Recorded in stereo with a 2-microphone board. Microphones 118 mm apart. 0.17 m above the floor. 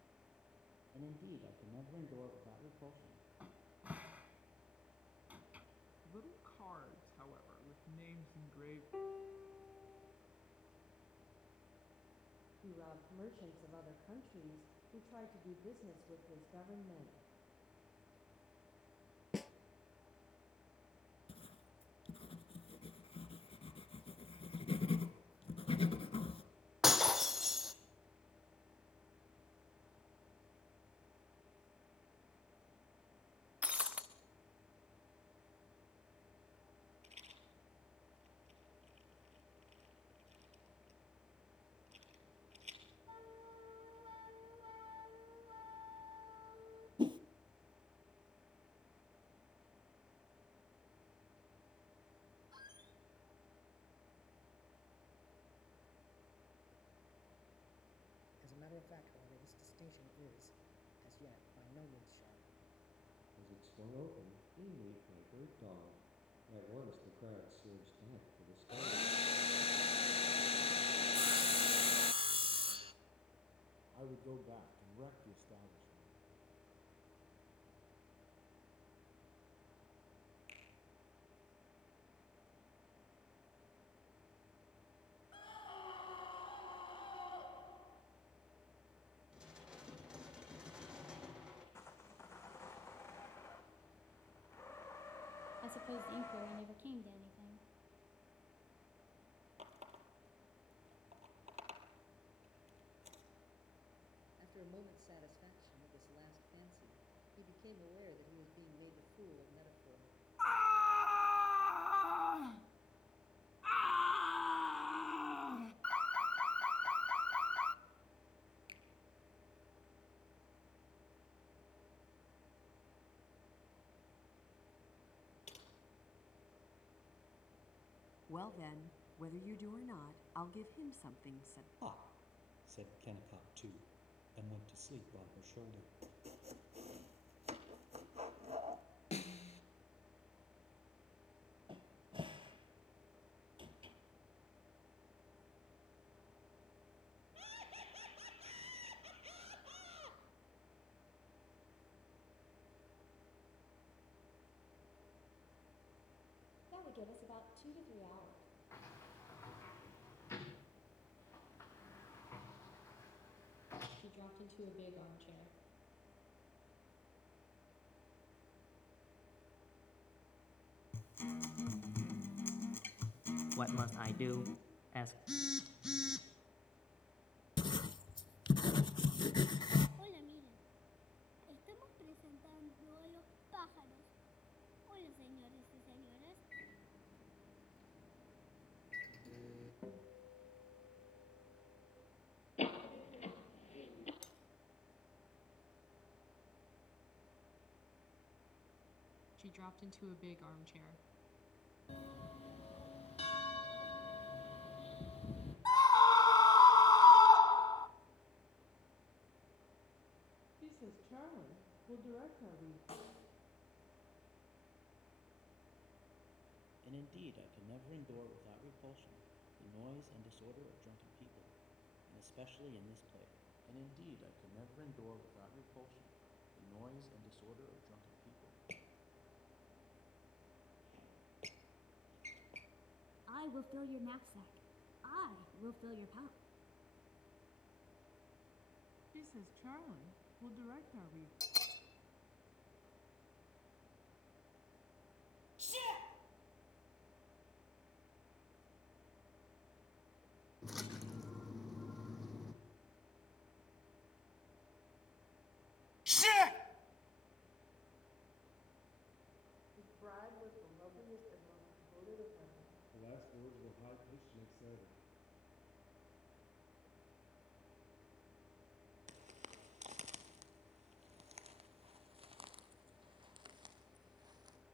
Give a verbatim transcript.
And indeed, I can never endure it without repulsion. Little cards, however, with names engraved. He robbed merchants of other countries who tried to do business with his government. As a matter of fact, however, this distinction is, as yet, by no means sharp. As it swung open, he made for a great dog. At once the crowd surged back to the stage. I would go back and wreck the establishment. I suppose the inquiry never came to anything. After a moment's satisfaction at this last fancy, he became aware that he was being made the fool of metaphor. Well then, whether you do or not, I'll give him something, said... Ah, said Kennicott too, and went to sleep on her shoulder. That would give us about two to three hours. She dropped into a big armchair. What must I do? Asked. Hola, miren. Estamos presentando a los pájaros. Hola, señores y señoras. She dropped into a big armchair. He says Charlie will direct our week. And indeed, I can never endure without repulsion the noise and disorder of drunken people, and especially in this play. And indeed, I can never endure without repulsion the noise and disorder of drunken people. I will fill your knapsack. I will fill your pouch. He says Charlie will direct our week. His bride was the loveliest and most devoted of women. The last words were high-pitched and excited.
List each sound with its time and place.
0.9 s a man speaking: 25° right (ahead or behind), 4 m
3.4 s a cupboard door: 15° right (ahead or behind), 1.9 m
6.0 s a woman speaking: 15° left (ahead or behind), 1.6 m
8.9 s a piano: centre (ahead or behind), 1.1 m
12.6 s a woman speaking: 5° right (ahead or behind), 5.5 m
19.3 s a snare drum: centre (ahead or behind), 0.8 m
21.3 s writing: 50° left (ahead or behind), 2 m
26.8 s breaking glass: 5° right (ahead or behind), 1.7 m
33.6 s breaking glass: 10° right (ahead or behind), 2.5 m
37.0 s a rattle: 70° right (ahead or behind), 4 m
43.1 s a flute: 45° right (ahead or behind), 3 m
47.0 s a whoosh: 40° right (ahead or behind), 0.9 m
52.5 s a squeak: 35° right (ahead or behind), 1.2 m
58.4 s a man speaking: 30° left (ahead or behind), 2.5 m
63.4 s a man speaking: 60° right (ahead or behind), 5 m
68.7 s a hair dryer: 55° left (ahead or behind), 1.1 m
71.1 s sawing: 50° right (ahead or behind), 1.1 m
73.9 s a man speaking: 50° right (ahead or behind), 3.5 m
80.5 s a finger snap: 65° right (ahead or behind), 10 m
85.3 s a scream: 45° left (ahead or behind), 2.5 m
89.3 s dishes clattering: 10° right (ahead or behind), 6.5 m
91.8 s sawing: 20° left (ahead or behind), 4.5 m
95.6 s a woman speaking: 15° right (ahead or behind), 4.5 m
99.6 s a running tap: 70° right (ahead or behind), 3 m
104.4 s a man speaking: 35° right (ahead or behind), 4 m
110.4 s a scream: centre (ahead or behind), 1.6 m
115.8 s an alarm: 10° left (ahead or behind), 0.7 m
118.7 s a finger snap: 45° right (ahead or behind), 2.5 m
125.5 s typing on a keyboard: 70° left (ahead or behind), 5 m
128.3 s a woman speaking: 20° left (ahead or behind), 1.2 m
131.8 s a man speaking: 65° right (ahead or behind), 3.5 m
136.0 s chopping: 65° right (ahead or behind), 1.7 m
139.1 s a snare drum: 65° left (ahead or behind), 1.9 m
141.7 s a cupboard door: 45° right (ahead or behind), 2.5 m
147.3 s laughter: 60° right (ahead or behind), 3.5 m
156.7 s a woman speaking: 60° left (ahead or behind), 6.5 m
158.7 s a sliding door: 20° left (ahead or behind), 7 m
164.0 s a woman speaking: 75° left (ahead or behind), 6 m
170.9 s a guitar: 20° left (ahead or behind), 1.6 m
173.6 s a man speaking: 15° left (ahead or behind), 1.3 m
175.3 s a phone buzzing: 5° right (ahead or behind), 2.5 m
177.6 s writing: 40° left (ahead or behind), 0.7 m
180.0 s a child speaking: 15° right (ahead or behind), 1.0 m
186.5 s a microwave: 5° left (ahead or behind), 3 m
189.8 s a guitar: 15° right (ahead or behind), 8.5 m
192.6 s a door slam: 70° left (ahead or behind), 3 m
194.2 s cutlery clinking: 5° left (ahead or behind), 1.8 m
199.4 s a woman speaking: 5° right (ahead or behind), 1.6 m
201.9 s a bell: 60° left (ahead or behind), 4.5 m
205.7 s a scream: 35° left (ahead or behind), 1.4 m
210.6 s a woman speaking: 5° right (ahead or behind), 5.5 m
212.9 s a snare drum: 55° left (ahead or behind), 8 m
216.8 s a man speaking: 75° right (ahead or behind), 3.5 m
223.7 s a man speaking: 5° left (ahead or behind), 5.5 m
228.7 s a squeak: 75° right (ahead or behind), 1.0 m
233.3 s a woman speaking: 45° right (ahead or behind), 1.6 m
239.1 s a woman speaking: 20° right (ahead or behind), 1.4 m
241.4 s a bell: 30° left (ahead or behind), 1.2 m
245.6 s a shout: 75° right (ahead or behind), 5.5 m
250.6 s a splash: centre (ahead or behind), 4 m
256.1 s a shout: 5° right (ahead or behind), 1.0 m
259.8 s a woman speaking: 10° right (ahead or behind), 10 m
262.9 s a man speaking: 65° left (ahead or behind), 4.5 m
269.1 s footsteps: 90° right, 3 m; by 274.6 s 35° right (ahead or behind), 4.5 m